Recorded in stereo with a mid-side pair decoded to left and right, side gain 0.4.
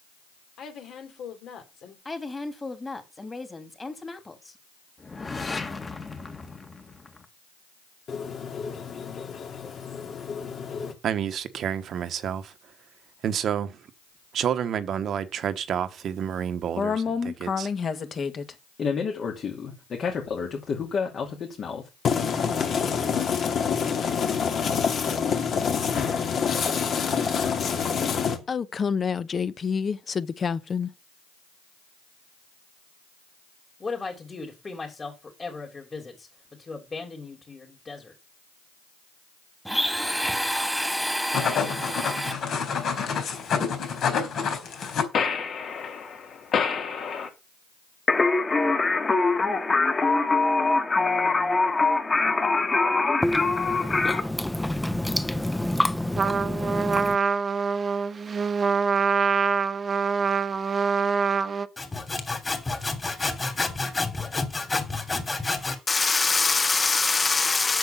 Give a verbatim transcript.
I have a handful of nuts and I have a handful of nuts and raisins and some apples. I'm used to caring for myself, and so, shouldering my bundle, I trudged off through the marine boulders For a moment, and thickets. Carling hesitated. In a minute or two, the caterpillar took the hookah out of its mouth "Oh, come now, J P, said the captain. What have I to do to free myself forever of your visits, but to abandon you to your desert?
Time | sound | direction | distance
0.6 | a woman speaking | 70° left | 4 m
2.0 | a woman speaking | 25° left | 3 m
5.0 | a whoosh | 30° left | 2.0 m
8.1 | a bird | 60° left | 2.5 m
11.0 | a man speaking | 70° right | 1.2 m
16.8 | a woman speaking | 50° left | 2 m
18.8 | a man speaking | 55° left | 2.5 m
22.1 | boiling | 60° left | 2.5 m
28.5 | a woman speaking | 40° left | 0.9 m
33.8 | a man speaking | 30° left | 3 m
39.6 | a blender | 5° right | 1.8 m
41.3 | writing | 70° left | 4 m
45.1 | a gunshot | 60° left | 3 m
48.1 | singing | 30° left | 2 m
53.2 | chewing | 5° left | 0.7 m
56.2 | a trumpet | 45° right | 0.9 m
61.8 | sawing | 25° left | 3 m
65.9 | a drill | 30° left | 0.9 m